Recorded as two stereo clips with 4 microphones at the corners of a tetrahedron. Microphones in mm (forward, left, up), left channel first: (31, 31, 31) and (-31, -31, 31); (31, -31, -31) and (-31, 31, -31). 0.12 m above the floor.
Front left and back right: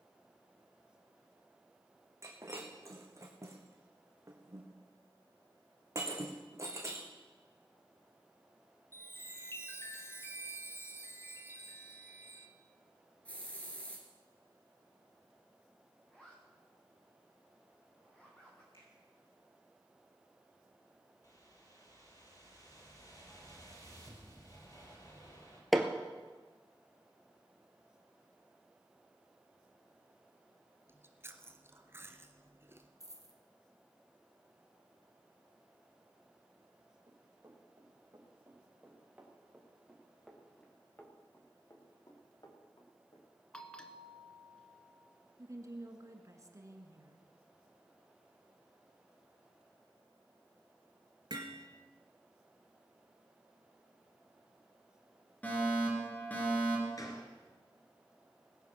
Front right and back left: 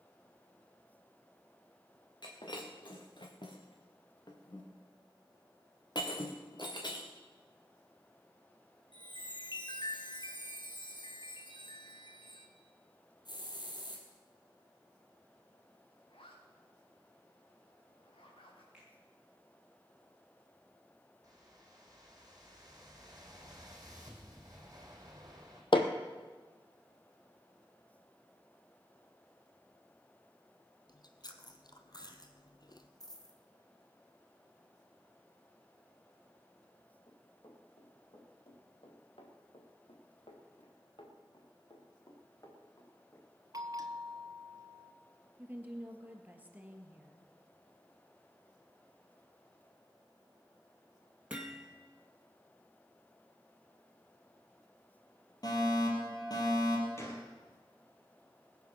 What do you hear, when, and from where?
2.2 s breaking glass: 80° right, 2.5 m
8.9 s a chime: 20° right, 1.3 m
13.2 s a hiss: 30° right, 2.5 m
16.1 s a zipper: 35° right, 4.5 m
18.7 s a finger snap: 55° left, 7 m
21.2 s a whoosh: 90° left, 3 m
25.7 s hammering: 45° right, 1.3 m
30.9 s chewing: 75° right, 1.0 m
33.0 s a dropped coin: 85° right, 1.6 m
37.1 s running footsteps: 80° right, 5 m; by 43.2 s 15° left, 3.5 m
43.5 s a bell: 120° left, 1.0 m
45.4 s a woman speaking: 165° right, 1.8 m
51.3 s hammering: 155° right, 1.9 m
55.4 s a fire alarm: 25° right, 3 m
57.0 s a gunshot: 5° left, 2.5 m